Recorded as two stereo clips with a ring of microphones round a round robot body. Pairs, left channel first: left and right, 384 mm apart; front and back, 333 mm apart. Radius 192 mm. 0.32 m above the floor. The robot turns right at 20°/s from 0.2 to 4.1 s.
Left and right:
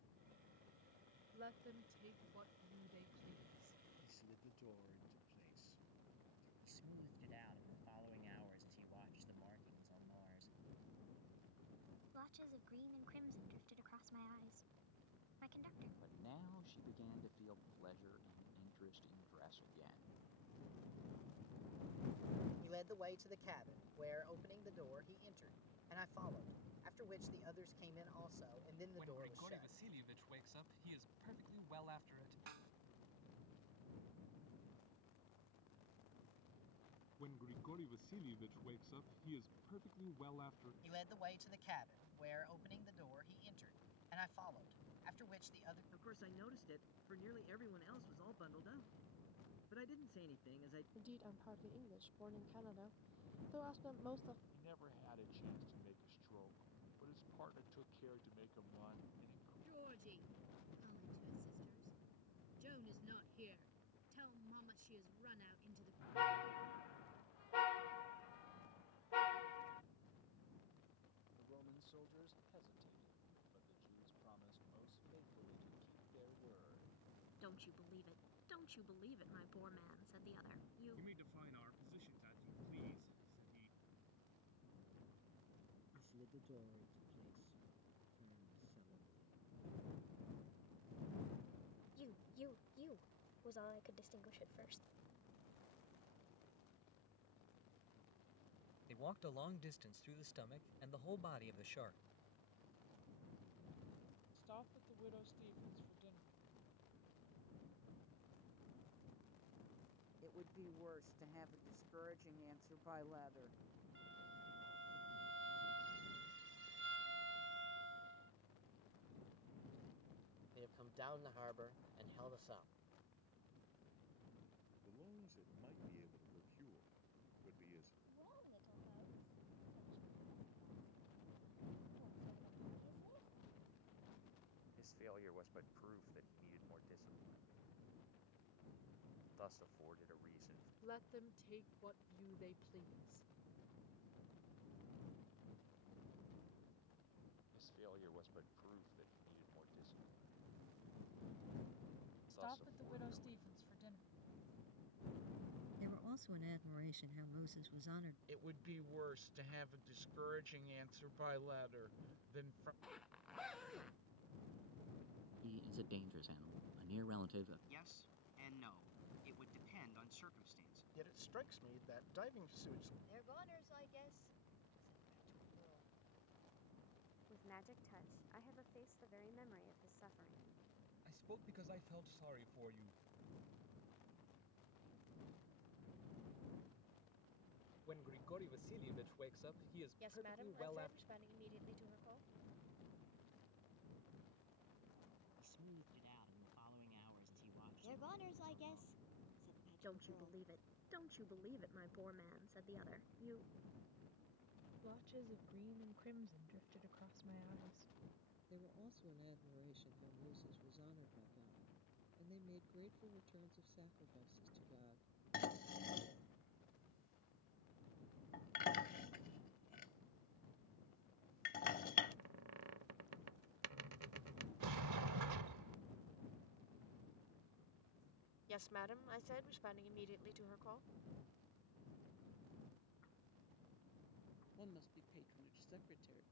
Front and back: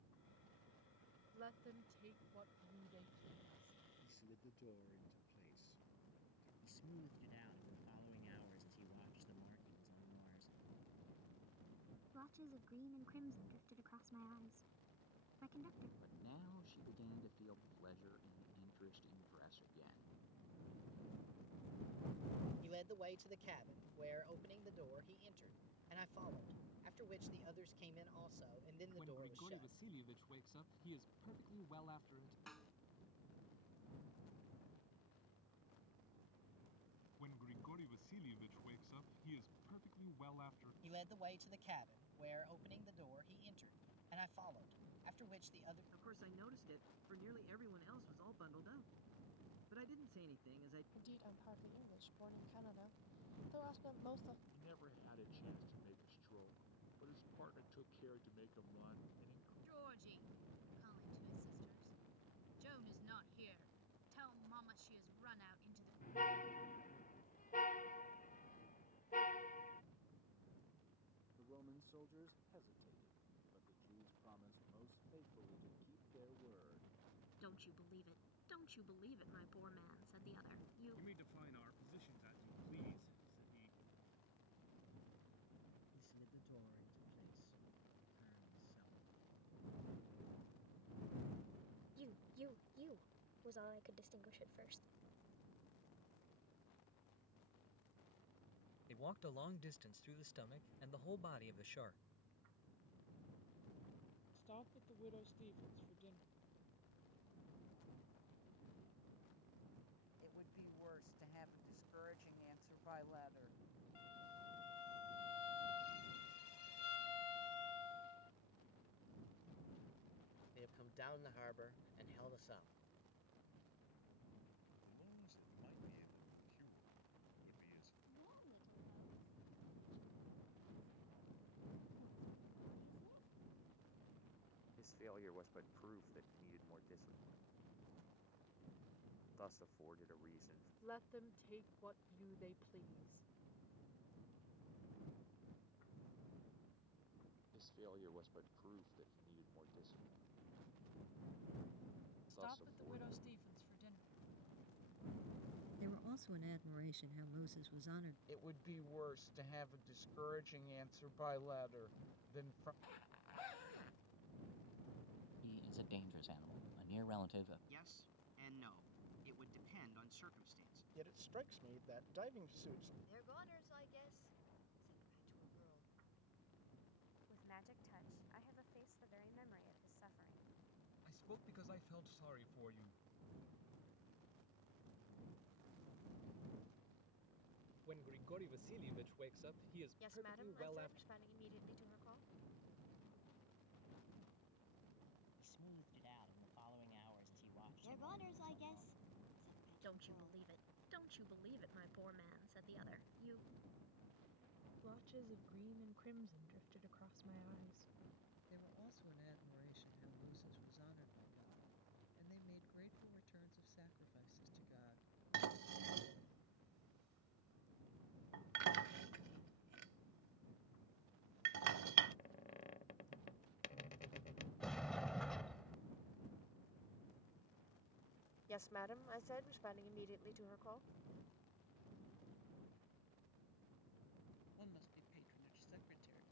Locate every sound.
1.3 s a woman speaking: 145° right; by 3.8 s 95° right
4.0 s a man speaking: 55° left; by 6.5 s 60° left
6.6 s a man speaking: 60° right
12.1 s a woman speaking: 95° right
16.0 s a man speaking: 45° left
22.6 s a man speaking: 160° right
29.0 s a man speaking: 75° right
32.5 s a snare drum: 90° right
37.2 s a man speaking: 10° left
40.8 s a man speaking: 115° left
45.9 s a man speaking: 145° left
51.0 s a woman speaking: 5° right
54.5 s a man speaking: 45° left
59.6 s a woman speaking: 160° right
66.0 s a car horn: 65° left
71.4 s a man speaking: 95° left
77.4 s a woman speaking: 40° left
81.0 s a man speaking: 45° right
85.9 s a man speaking: 15° right
92.0 s a woman speaking: 140° left
98.9 s a man speaking: 40° left
104.3 s a woman speaking: 70° left
110.2 s a woman speaking: 5° right
114.0 s a violin: 30° right
120.5 s a man speaking: 25° right
124.8 s a man speaking: 5° right
128.1 s a woman speaking: 55° right
134.8 s a man speaking: 85° left
140.8 s a woman speaking: 75° left
147.5 s a man speaking: 105° left
152.3 s a woman speaking: 10° left
155.8 s a woman speaking: 130° right
158.3 s a woman speaking: 70° right
162.8 s a zipper: straight ahead
165.4 s a man speaking: 35° right
167.7 s a man speaking: 135° left
170.9 s a man speaking: 120° left
173.1 s a woman speaking: 30° left
177.3 s a woman speaking: 5° left
181.1 s a man speaking: 35° right
187.9 s a man speaking: 155° left
190.0 s a woman speaking: 30° right
195.4 s a man speaking: 40° right
197.8 s a woman speaking: 35° left
199.8 s a woman speaking: 175° right
204.8 s a woman speaking: 140° right
208.5 s a woman speaking: 15° right
215.3 s dishes clattering: 155° left
222.1 s a squeak: 60° right
224.6 s a sliding door: 85° right
228.5 s a woman speaking: 80° left
234.6 s a woman speaking: 10° left